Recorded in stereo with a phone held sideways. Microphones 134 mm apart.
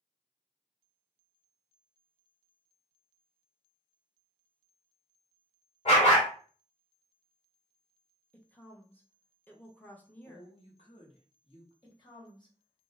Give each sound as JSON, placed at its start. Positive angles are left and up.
{"t": 5.8, "sound": "a dog barking", "side_deg": 55, "distance_m": 1.3}
{"t": 8.3, "sound": "a woman speaking", "side_deg": 15, "distance_m": 0.6}
{"t": 10.2, "sound": "a woman speaking", "side_deg": 50, "distance_m": 1.2}
{"t": 11.8, "sound": "a woman speaking", "side_deg": 35, "distance_m": 1.6}